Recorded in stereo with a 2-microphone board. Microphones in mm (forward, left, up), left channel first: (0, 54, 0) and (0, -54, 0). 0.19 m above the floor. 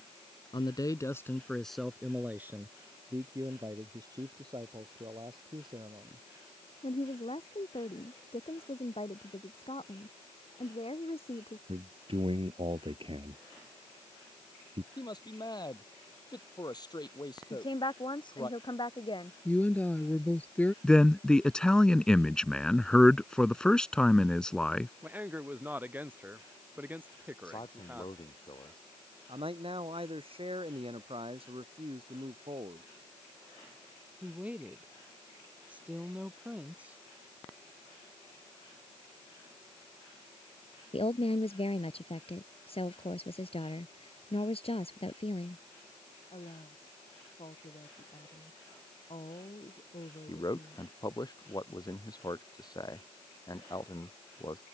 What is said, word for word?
On the day destined for his self-immolation, Rikyū invited his chief disciples to a last tea ceremony. When he was less than thirty, Dickens was invited to visit Scotland, and there he received his... They're doing all they can. He must be mad. Fit for a straight waistcoat. He came back once, and he'll come back again. You and I were both very... Then the Italian image man heard for the first time in his life... My anger was not against her, but against Pickering. Aside from loathing Phyllis, I might now either share in the enterprise or refuse to move forward. He waited. Still no prince. The old man was very much affected, so of course was his daughter, nor was Joss without feeling. Alas, faltered at the other. All is over. He wrote and published what was in his heart to say, and Alton was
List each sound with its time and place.
0.5 s a man speaking: 45° left (ahead or behind); by 6.2 s 50° right (ahead or behind)
6.8 s a woman speaking: 65° left (ahead or behind)
11.7 s a man speaking: 60° right (ahead or behind)
15.0 s a man speaking: 40° left (ahead or behind)
17.5 s a woman speaking: 45° left (ahead or behind)
19.4 s a woman speaking: 15° left (ahead or behind)
20.8 s a man speaking: 5° left (ahead or behind)
25.0 s a man speaking: 15° right (ahead or behind)
27.4 s a man speaking: 50° left (ahead or behind)
29.3 s a man speaking: 60° right (ahead or behind)
34.2 s a woman speaking: 15° right (ahead or behind)
40.9 s a woman speaking: 65° left (ahead or behind)
46.3 s a woman speaking: 65° left (ahead or behind)
50.3 s a man speaking: 40° left (ahead or behind)